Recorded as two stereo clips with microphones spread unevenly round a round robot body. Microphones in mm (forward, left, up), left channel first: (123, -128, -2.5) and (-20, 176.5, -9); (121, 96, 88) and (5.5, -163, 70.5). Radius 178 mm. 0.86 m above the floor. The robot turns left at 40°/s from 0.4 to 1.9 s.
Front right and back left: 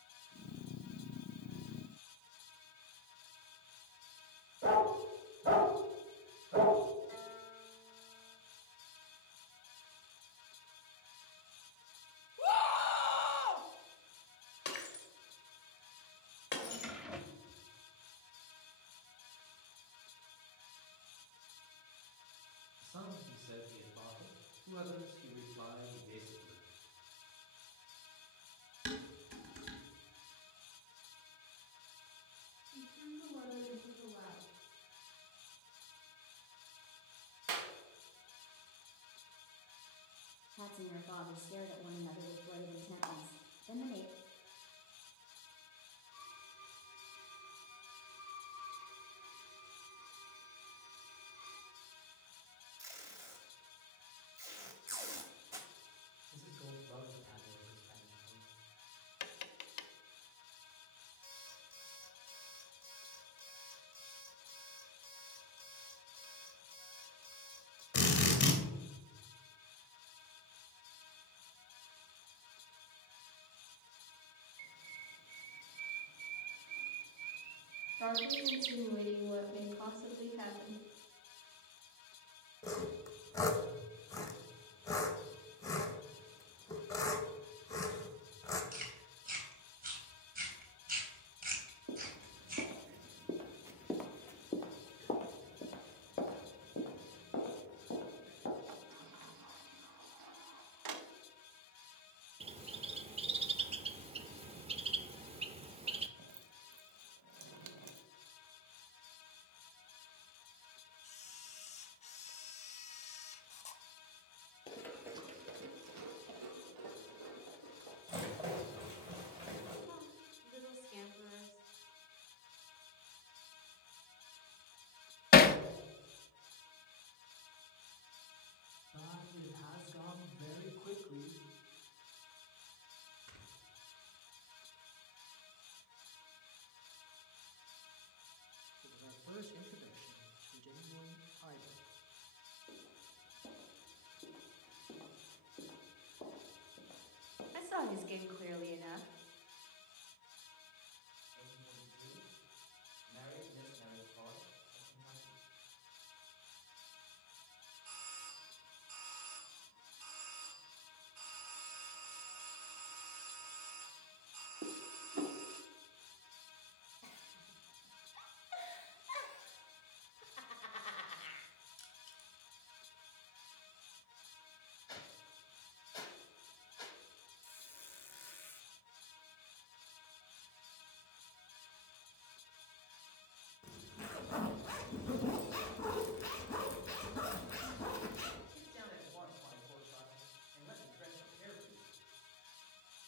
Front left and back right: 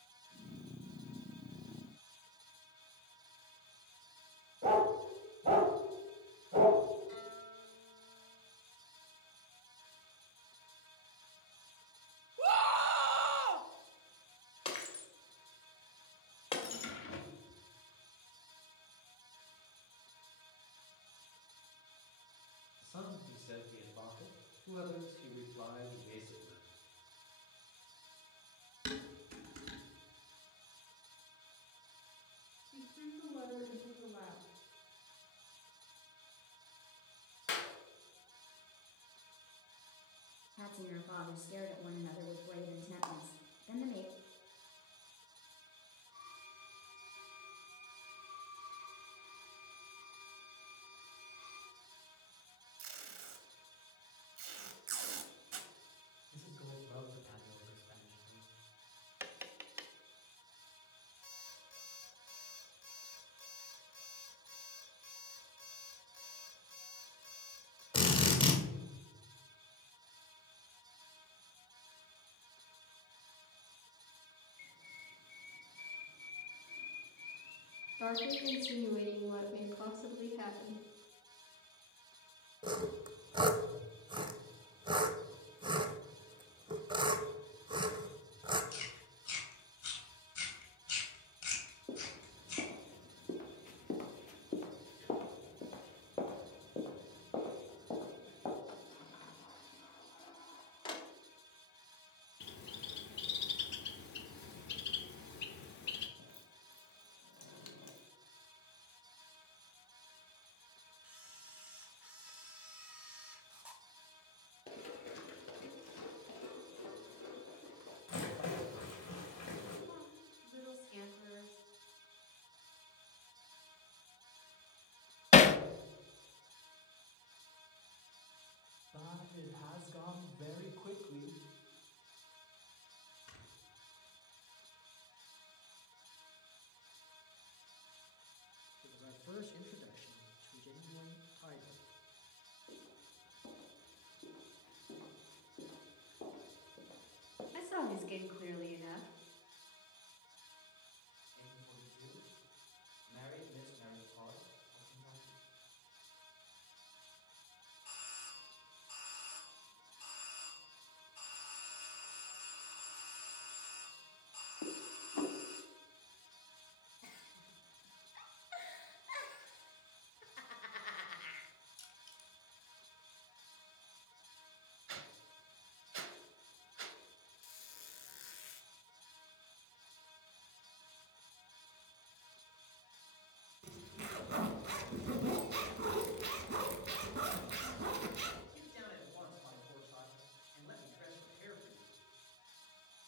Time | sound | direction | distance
4.6 | a dog barking | 175° left | 1.5 m
7.1 | a guitar | 30° left | 4.5 m
12.4 | a scream | 115° right | 0.7 m
14.7 | breaking glass | 5° right | 2 m
16.6 | a drawer | 25° left | 1.0 m
22.8 | a man speaking | 75° left | 1.9 m
28.9 | dishes clattering | 175° right | 1.7 m
32.7 | a woman speaking | 15° right | 4 m
37.5 | a clap | 115° left | 1.3 m
40.6 | a woman speaking | 10° left | 1.4 m
43.0 | a clap | 175° left | 0.5 m
46.1 | a violin | 20° left | 5.5 m
52.8 | tape being pulled | 165° right | 0.8 m
56.3 | a man speaking | 25° left | 5 m
59.2 | tapping | 30° right | 0.9 m
61.2 | an alarm clock | 35° left | 4.5 m
67.9 | a drill | 5° right | 2 m
74.6 | a bird | 125° left | 0.8 m
78.0 | a woman speaking | 95° left | 2.5 m
82.6 | sawing | 130° right | 0.9 m
88.7 | chewing | 50° left | 4 m
91.9 | footsteps | 145° left | 1.3 m
98.7 | a sliding door | 140° left | 0.8 m
102.4 | a bird | 50° left | 0.6 m
106.2 | dripping | 100° left | 1.0 m
111.0 | a camera shutter | 25° right | 0.6 m
114.7 | running footsteps | 5° left | 1.1 m
118.1 | a rattle | 35° left | 4.5 m
119.9 | a woman speaking | 25° left | 3 m
125.3 | hammering | straight ahead | 0.6 m
128.9 | a man speaking | 15° right | 1.8 m
133.3 | snoring | 85° left | 3 m
138.8 | a man speaking | 115° left | 1.2 m
142.7 | footsteps | 35° left | 4.5 m
147.5 | a woman speaking | 130° left | 1.5 m
151.3 | a man speaking | 95° left | 3.5 m
157.8 | a doorbell | 135° left | 2 m
164.6 | dishes clattering | 60° left | 1.4 m
167.0 | a giggle | 5° left | 1.4 m
171.8 | crushing | 10° right | 2.5 m
174.9 | a whoosh | 145° right | 0.7 m
177.4 | a squeak | 20° left | 0.8 m
183.6 | a zipper | 145° right | 1.0 m
188.5 | a man speaking | 15° left | 4.5 m